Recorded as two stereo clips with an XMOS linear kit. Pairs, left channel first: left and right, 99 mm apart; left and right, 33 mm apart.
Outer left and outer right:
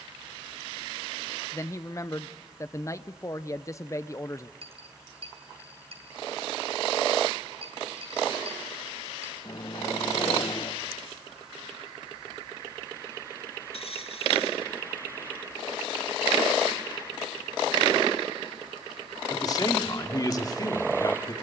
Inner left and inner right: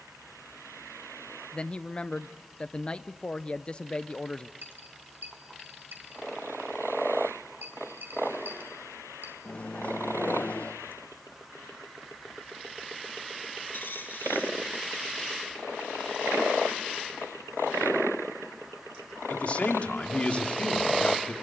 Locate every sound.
1.5 s a man speaking: 30° left (ahead or behind), 0.5 m
4.6 s a dropped coin: 75° right (ahead or behind), 5.5 m
9.4 s a microwave: 45° left (ahead or behind), 0.6 m
13.7 s a dropped coin: 75° left (ahead or behind), 5.5 m
19.3 s a man speaking: 40° left (ahead or behind), 2.5 m